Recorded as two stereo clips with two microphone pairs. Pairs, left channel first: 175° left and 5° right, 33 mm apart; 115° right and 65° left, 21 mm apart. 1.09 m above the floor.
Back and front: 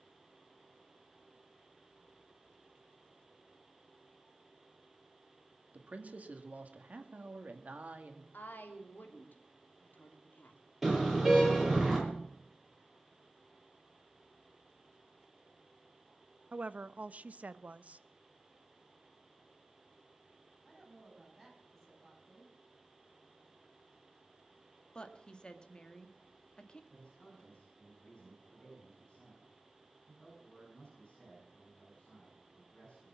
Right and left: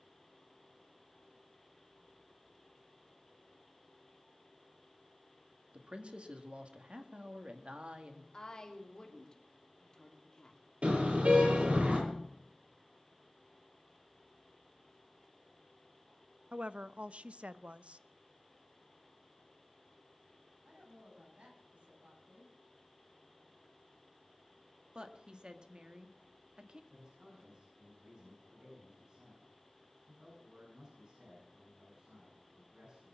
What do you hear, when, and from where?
5.7 s a man speaking: 35° left, 2 m
8.3 s a woman speaking: 175° right, 3 m
10.8 s a car horn: 80° left, 10 m
16.5 s a woman speaking: 40° left, 0.7 m
20.6 s a woman speaking: 85° left, 7 m
24.9 s a woman speaking: 115° left, 1.7 m
26.9 s a man speaking: 110° left, 7.5 m